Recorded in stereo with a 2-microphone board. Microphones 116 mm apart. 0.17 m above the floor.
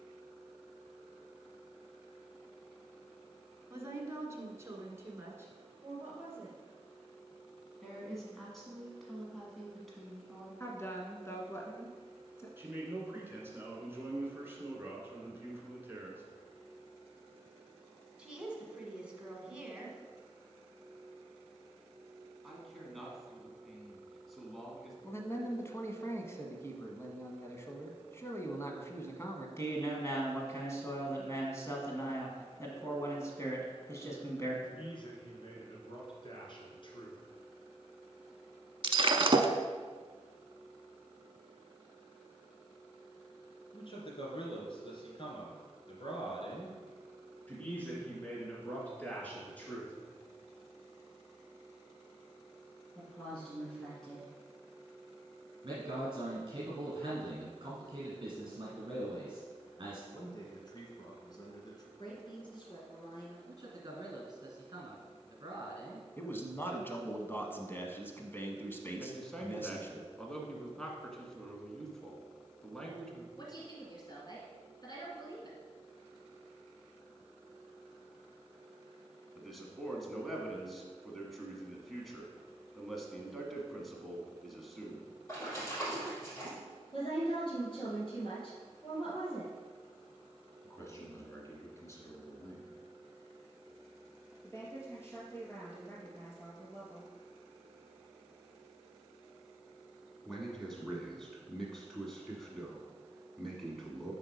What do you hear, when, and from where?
3.7 s a woman speaking: 25° right (ahead or behind), 1.1 m; by 6.6 s 20° right (ahead or behind), 2.5 m
7.8 s a woman speaking: centre (ahead or behind), 1.4 m
10.6 s a woman speaking: 25° left (ahead or behind), 1.7 m
12.6 s a man speaking: 20° right (ahead or behind), 2 m
18.2 s a woman speaking: 10° right (ahead or behind), 1.4 m
22.4 s a man speaking: centre (ahead or behind), 1.9 m
25.0 s a man speaking: 25° left (ahead or behind), 1.0 m
29.6 s a man speaking: 25° left (ahead or behind), 1.6 m
34.6 s a man speaking: 45° left (ahead or behind), 2 m
38.8 s breaking glass: 45° right (ahead or behind), 0.5 m
43.7 s a man speaking: 50° left (ahead or behind), 2 m
47.5 s a man speaking: 15° left (ahead or behind), 2.5 m
53.0 s a woman speaking: 5° left (ahead or behind), 1.8 m
55.6 s a man speaking: 40° right (ahead or behind), 1.9 m
60.1 s a man speaking: 35° left (ahead or behind), 1.7 m
62.0 s a woman speaking: 45° left (ahead or behind), 2.5 m
63.5 s a man speaking: 35° right (ahead or behind), 2 m
66.2 s a man speaking: 20° left (ahead or behind), 1.0 m
69.0 s a man speaking: 5° left (ahead or behind), 1.4 m
73.4 s a woman speaking: 40° left (ahead or behind), 1.6 m
79.3 s a man speaking: centre (ahead or behind), 1.4 m
85.3 s a splash: 20° left (ahead or behind), 3.5 m
86.9 s a woman speaking: 40° left (ahead or behind), 2.5 m
90.6 s a man speaking: 25° left (ahead or behind), 2.0 m
94.4 s a woman speaking: 20° left (ahead or behind), 3 m
100.2 s a man speaking: centre (ahead or behind), 1.2 m